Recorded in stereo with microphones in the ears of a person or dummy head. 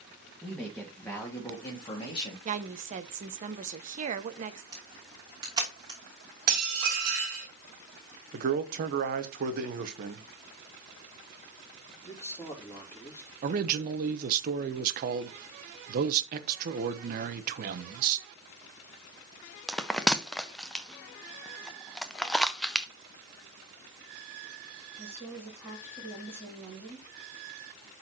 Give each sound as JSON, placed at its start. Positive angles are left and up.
{"t": 0.4, "sound": "a man speaking", "side_deg": -5, "distance_m": 2.0}
{"t": 2.5, "sound": "a woman speaking", "side_deg": -35, "distance_m": 0.7}
{"t": 4.7, "sound": "a camera shutter", "side_deg": -20, "distance_m": 3.0}
{"t": 6.5, "sound": "dishes clattering", "side_deg": -40, "distance_m": 3.0}
{"t": 8.3, "sound": "a man speaking", "side_deg": -45, "distance_m": 0.9}
{"t": 12.0, "sound": "a man speaking", "side_deg": 10, "distance_m": 3.5}
{"t": 13.4, "sound": "a man speaking", "side_deg": -55, "distance_m": 0.9}
{"t": 19.7, "sound": "a bell", "side_deg": 5, "distance_m": 0.6}
{"t": 25.0, "sound": "a woman speaking", "side_deg": -5, "distance_m": 3.0}